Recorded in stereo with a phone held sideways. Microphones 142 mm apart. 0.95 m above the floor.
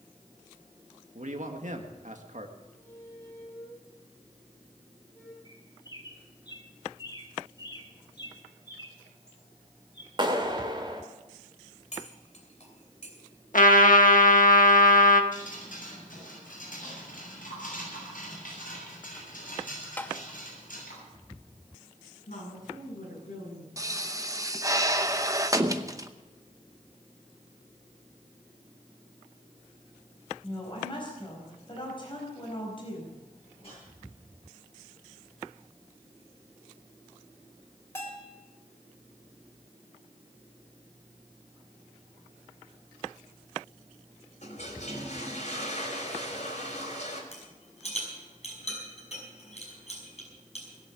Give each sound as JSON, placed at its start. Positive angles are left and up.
{"t": 1.1, "sound": "a man speaking", "side_deg": -60, "distance_m": 1.6}
{"t": 2.8, "sound": "a squeak", "side_deg": 20, "distance_m": 5.0}
{"t": 5.5, "sound": "a bird", "side_deg": 30, "distance_m": 2.5}
{"t": 10.2, "sound": "a clap", "side_deg": -35, "distance_m": 2.0}
{"t": 11.9, "sound": "cutlery clinking", "side_deg": 55, "distance_m": 3.0}
{"t": 13.5, "sound": "a trumpet", "side_deg": 70, "distance_m": 1.1}
{"t": 15.3, "sound": "dripping", "side_deg": 70, "distance_m": 7.5}
{"t": 20.0, "sound": "tapping", "side_deg": 15, "distance_m": 0.7}
{"t": 22.3, "sound": "a woman speaking", "side_deg": 65, "distance_m": 7.0}
{"t": 23.8, "sound": "a pop", "side_deg": -25, "distance_m": 0.8}
{"t": 30.4, "sound": "a woman speaking", "side_deg": 35, "distance_m": 4.5}
{"t": 33.5, "sound": "a whoosh", "side_deg": 40, "distance_m": 9.0}
{"t": 38.0, "sound": "a bell", "side_deg": 15, "distance_m": 2.5}
{"t": 44.4, "sound": "a toilet flushing", "side_deg": 60, "distance_m": 3.5}
{"t": 47.3, "sound": "a rattle", "side_deg": 50, "distance_m": 6.0}